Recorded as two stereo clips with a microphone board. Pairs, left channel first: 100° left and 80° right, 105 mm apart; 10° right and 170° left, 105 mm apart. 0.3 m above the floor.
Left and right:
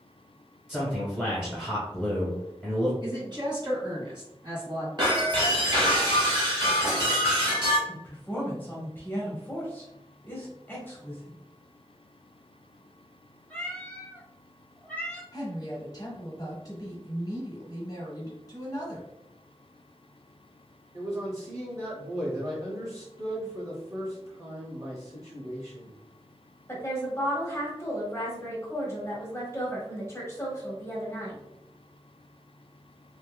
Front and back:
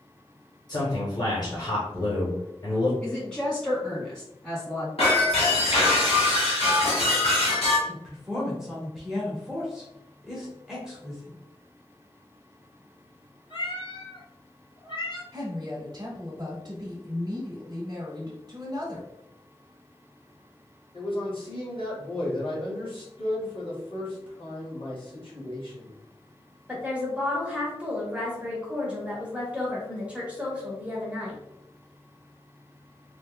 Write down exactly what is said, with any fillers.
Something flashed a hot blue and looked. Is it Jest or Ernest? Asked Lud. The performance on the pianoforte is exquisite. Henrietta Temple about to be immediately married to another. It was on seeing that boy that I understood for the first time my situation. But there's a bottle half full of raspberry cordial that was left over from the church social the other night.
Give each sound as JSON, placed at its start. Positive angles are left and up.
{"t": 0.7, "sound": "a man speaking", "azimuth_deg": 5, "distance_m": 1.0}
{"t": 3.0, "sound": "a woman speaking", "azimuth_deg": -85, "distance_m": 1.9}
{"t": 5.0, "sound": "breaking glass", "azimuth_deg": -35, "distance_m": 1.7}
{"t": 7.9, "sound": "a woman speaking", "azimuth_deg": 90, "distance_m": 1.2}
{"t": 13.5, "sound": "a cat meowing", "azimuth_deg": 20, "distance_m": 0.7}
{"t": 15.3, "sound": "a woman speaking", "azimuth_deg": 135, "distance_m": 1.3}
{"t": 20.9, "sound": "a man speaking", "azimuth_deg": -30, "distance_m": 1.8}
{"t": 26.7, "sound": "a woman speaking", "azimuth_deg": 105, "distance_m": 1.0}